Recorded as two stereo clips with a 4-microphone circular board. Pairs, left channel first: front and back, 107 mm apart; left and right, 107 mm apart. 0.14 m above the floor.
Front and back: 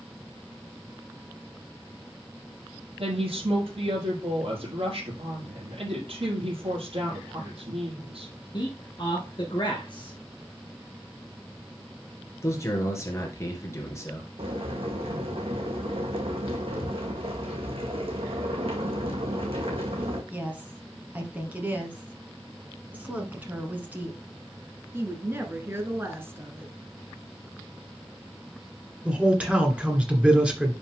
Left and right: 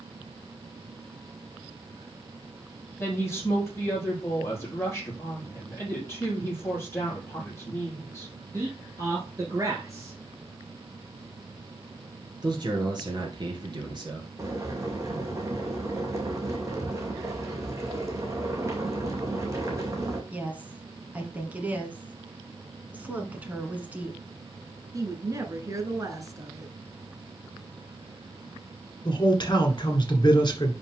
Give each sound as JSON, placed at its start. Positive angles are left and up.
{"t": 3.0, "sound": "a woman speaking", "azimuth_deg": 155, "distance_m": 5.0}
{"t": 8.5, "sound": "a man speaking", "azimuth_deg": -35, "distance_m": 2.0}
{"t": 12.4, "sound": "a man speaking", "azimuth_deg": -60, "distance_m": 2.5}
{"t": 14.4, "sound": "boiling", "azimuth_deg": -150, "distance_m": 2.0}
{"t": 20.3, "sound": "a woman speaking", "azimuth_deg": -135, "distance_m": 1.6}
{"t": 24.9, "sound": "a woman speaking", "azimuth_deg": -125, "distance_m": 1.4}
{"t": 29.1, "sound": "a man speaking", "azimuth_deg": 105, "distance_m": 2.0}